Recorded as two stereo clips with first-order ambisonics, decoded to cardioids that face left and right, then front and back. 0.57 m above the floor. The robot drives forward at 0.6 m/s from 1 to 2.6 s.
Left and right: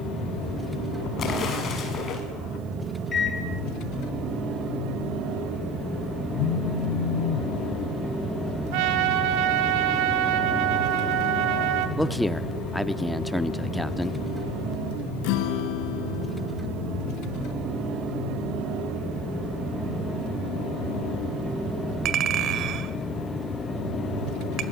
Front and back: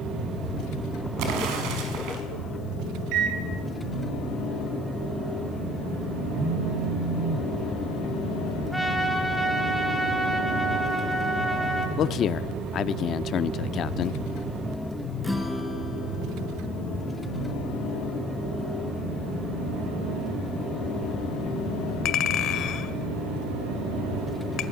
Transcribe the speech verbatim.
Look here, I began, turning to the captain.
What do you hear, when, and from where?
1.2 s an explosion: 150° left, 5.5 m; by 2.2 s 155° left, 6.5 m
3.1 s a microwave: 155° left, 3 m
6.3 s a phone buzzing: 125° left, 4 m
8.7 s a trumpet: 90° right, 2.5 m
12.0 s a man speaking: 5° left, 0.7 m
15.2 s a guitar: 90° left, 2 m
22.1 s a clink: 40° right, 1.6 m